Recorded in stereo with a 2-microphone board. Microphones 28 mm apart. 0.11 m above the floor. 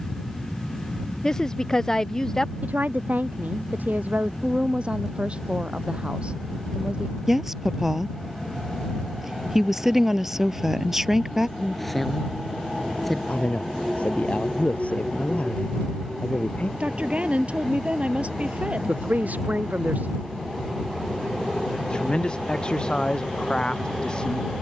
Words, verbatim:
This is because I've used up... He tried to thank me. The tears rose. The room was on the first floor of the house. And was he... Yes, Papa. He was sitting on a sofa and shrank back. Sally said Arena would be out. You have saved my life. I really paid. Doctor Gannon told me then I must be fed. The three sprang from their... Tremendous exercise, craft, deceit,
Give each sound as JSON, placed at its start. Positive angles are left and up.
{"t": 1.2, "sound": "a woman speaking", "side_deg": 20}
{"t": 2.6, "sound": "a woman speaking", "side_deg": -80}
{"t": 4.4, "sound": "a woman speaking", "side_deg": -45}
{"t": 7.3, "sound": "a woman speaking", "side_deg": -15}
{"t": 11.6, "sound": "a woman speaking", "side_deg": 5}
{"t": 13.3, "sound": "a man speaking", "side_deg": 55}
{"t": 16.8, "sound": "a woman speaking", "side_deg": -50}
{"t": 18.9, "sound": "a man speaking", "side_deg": -75}
{"t": 21.8, "sound": "a man speaking", "side_deg": 30}